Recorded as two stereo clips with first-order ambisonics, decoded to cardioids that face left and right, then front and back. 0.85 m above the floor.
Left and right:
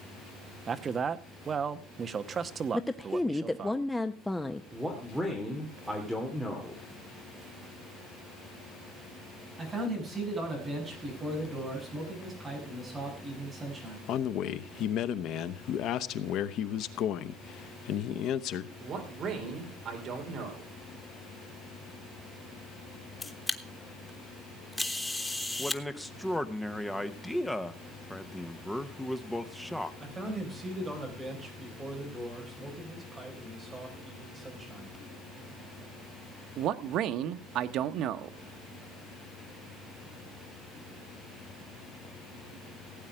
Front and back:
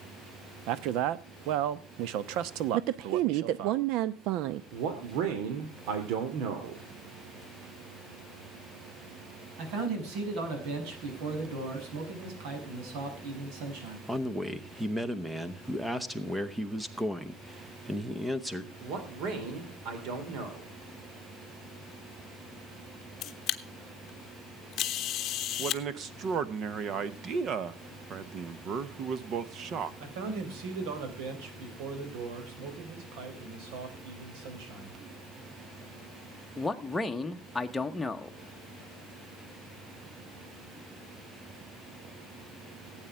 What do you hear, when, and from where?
0.7 s a man speaking: 155° right, 0.9 m
2.7 s a woman speaking: 175° left, 0.6 m
4.7 s a man speaking: straight behind, 2.5 m
9.6 s a man speaking: 170° right, 6 m
14.1 s a man speaking: 95° left, 0.9 m
18.8 s a man speaking: 150° right, 4 m
23.2 s a camera shutter: 10° left, 1.0 m
25.6 s a man speaking: 175° left, 0.9 m
30.0 s a man speaking: 170° right, 4.5 m
36.6 s a man speaking: 80° right, 0.9 m